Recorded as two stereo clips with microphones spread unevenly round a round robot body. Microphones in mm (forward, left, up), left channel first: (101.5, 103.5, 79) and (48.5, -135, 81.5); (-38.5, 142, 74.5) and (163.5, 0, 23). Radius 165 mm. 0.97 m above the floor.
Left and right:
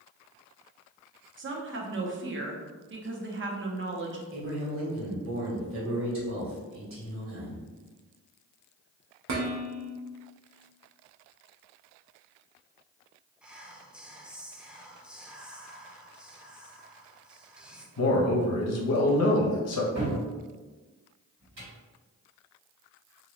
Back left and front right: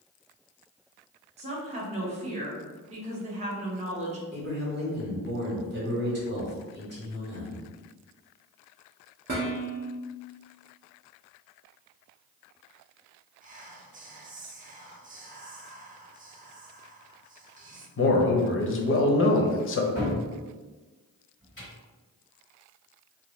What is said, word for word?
Some have no fear because they have no knowledge. Abraham Lincoln, born February twelfth, eighteen oh nine. Moreover, it is well known that such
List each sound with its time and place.
1.4 s a woman speaking: 80° right, 0.8 m
4.3 s a man speaking: 75° right, 1.4 m
9.3 s dishes clattering: 100° right, 0.7 m
13.4 s whispering: 15° right, 0.8 m
18.0 s a man speaking: 100° left, 0.7 m
19.9 s a cupboard door: 150° right, 2.0 m